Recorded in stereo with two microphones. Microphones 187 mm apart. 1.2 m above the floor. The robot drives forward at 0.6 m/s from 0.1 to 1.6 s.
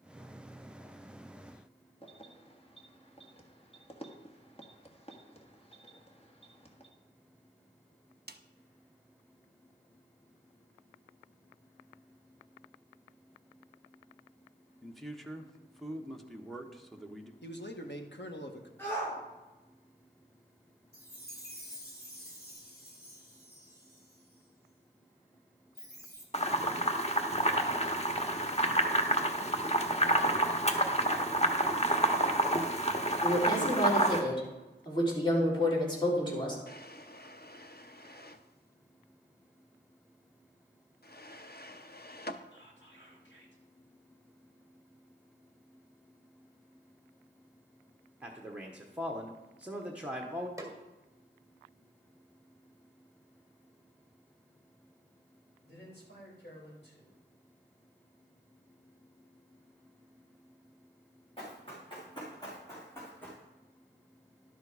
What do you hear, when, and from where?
2.0 s keys jangling: 30° left (ahead or behind), 1.4 m
8.3 s a snare drum: 55° right (ahead or behind), 0.7 m
14.8 s a man speaking: centre (ahead or behind), 1.0 m
17.4 s a man speaking: 70° left (ahead or behind), 1.3 m
18.8 s a shout: 10° left (ahead or behind), 5 m
20.9 s a chime: 55° left (ahead or behind), 2.5 m
26.3 s boiling: 35° left (ahead or behind), 1.0 m
33.2 s a woman speaking: 25° left (ahead or behind), 3.5 m
36.7 s a drawer: 60° left (ahead or behind), 0.7 m
42.5 s whispering: 80° left, 3 m
48.2 s a man speaking: 5° right (ahead or behind), 1.0 m
50.6 s a snare drum: 15° right (ahead or behind), 1.9 m
55.6 s a man speaking: 65° left (ahead or behind), 4.5 m
61.4 s running footsteps: 30° left (ahead or behind), 5.5 m; by 63.4 s 5° left (ahead or behind), 4 m